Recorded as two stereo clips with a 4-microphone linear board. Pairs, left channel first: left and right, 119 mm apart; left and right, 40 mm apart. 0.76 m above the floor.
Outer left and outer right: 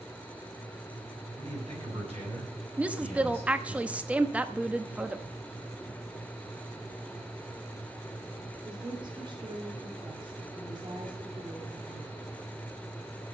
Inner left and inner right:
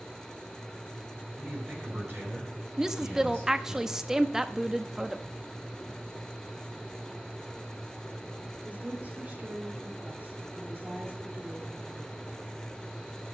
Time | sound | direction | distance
1.4 | a man speaking | 60° right (ahead or behind) | 8 m
2.8 | a woman speaking | 10° right (ahead or behind) | 0.8 m
8.7 | a woman speaking | 40° right (ahead or behind) | 2 m